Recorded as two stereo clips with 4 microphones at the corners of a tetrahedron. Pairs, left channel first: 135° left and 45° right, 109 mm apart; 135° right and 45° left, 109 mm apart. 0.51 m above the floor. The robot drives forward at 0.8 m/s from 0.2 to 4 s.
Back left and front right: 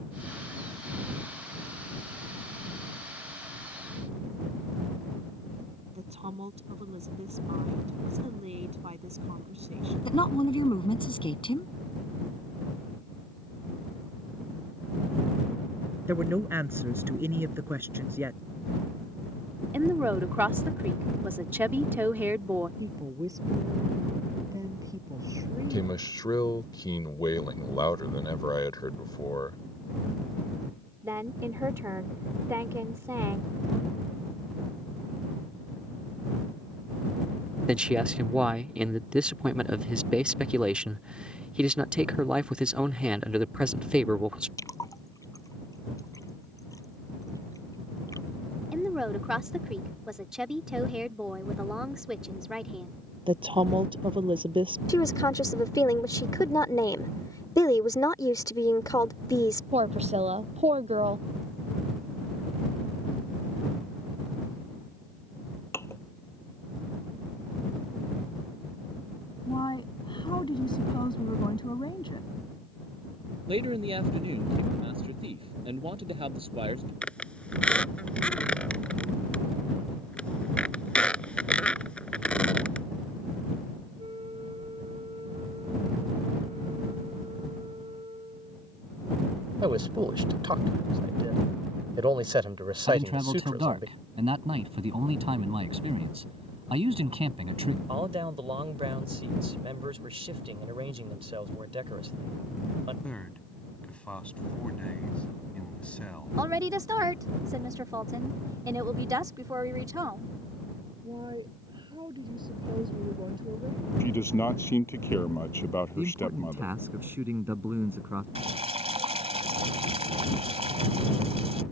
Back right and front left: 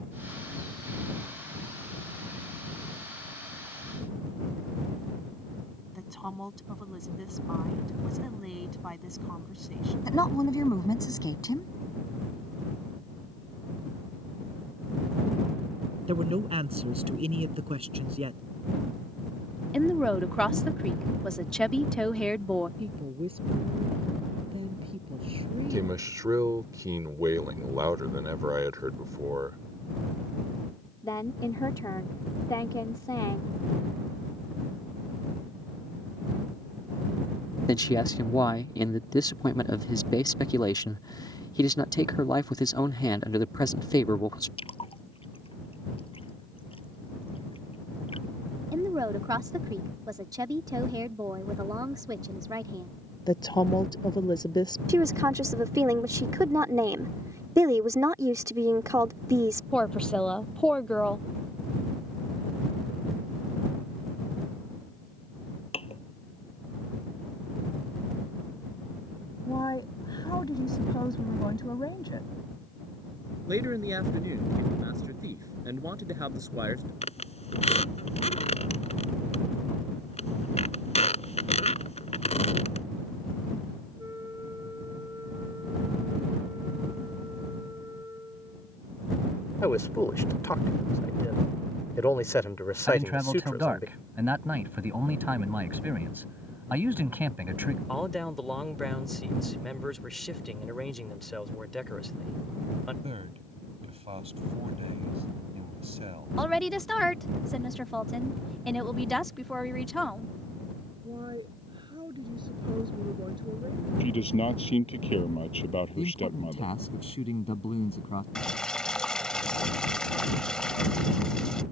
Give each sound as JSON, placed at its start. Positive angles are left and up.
{"t": 6.0, "sound": "a woman speaking", "azimuth_deg": -45}
{"t": 10.1, "sound": "a woman speaking", "azimuth_deg": 170}
{"t": 16.1, "sound": "a man speaking", "azimuth_deg": 25}
{"t": 19.7, "sound": "a woman speaking", "azimuth_deg": -65}
{"t": 22.8, "sound": "a woman speaking", "azimuth_deg": 15}
{"t": 25.7, "sound": "a man speaking", "azimuth_deg": 95}
{"t": 31.0, "sound": "a woman speaking", "azimuth_deg": -100}
{"t": 37.7, "sound": "a man speaking", "azimuth_deg": -120}
{"t": 44.6, "sound": "a splash", "azimuth_deg": -165}
{"t": 48.7, "sound": "a woman speaking", "azimuth_deg": 35}
{"t": 53.3, "sound": "a woman speaking", "azimuth_deg": -85}
{"t": 54.9, "sound": "a woman speaking", "azimuth_deg": 95}
{"t": 59.7, "sound": "a woman speaking", "azimuth_deg": -55}
{"t": 65.7, "sound": "dishes clattering", "azimuth_deg": -160}
{"t": 69.5, "sound": "a woman speaking", "azimuth_deg": 175}
{"t": 73.5, "sound": "a man speaking", "azimuth_deg": -15}
{"t": 77.0, "sound": "a squeak", "azimuth_deg": -145}
{"t": 84.0, "sound": "a flute", "azimuth_deg": -20}
{"t": 89.6, "sound": "a man speaking", "azimuth_deg": -75}
{"t": 92.9, "sound": "a man speaking", "azimuth_deg": -25}
{"t": 97.9, "sound": "a man speaking", "azimuth_deg": -45}
{"t": 103.0, "sound": "a man speaking", "azimuth_deg": 55}
{"t": 106.4, "sound": "a woman speaking", "azimuth_deg": -50}
{"t": 111.0, "sound": "a woman speaking", "azimuth_deg": 0}
{"t": 114.0, "sound": "a man speaking", "azimuth_deg": -160}
{"t": 116.0, "sound": "a man speaking", "azimuth_deg": -115}
{"t": 118.3, "sound": "boiling", "azimuth_deg": -50}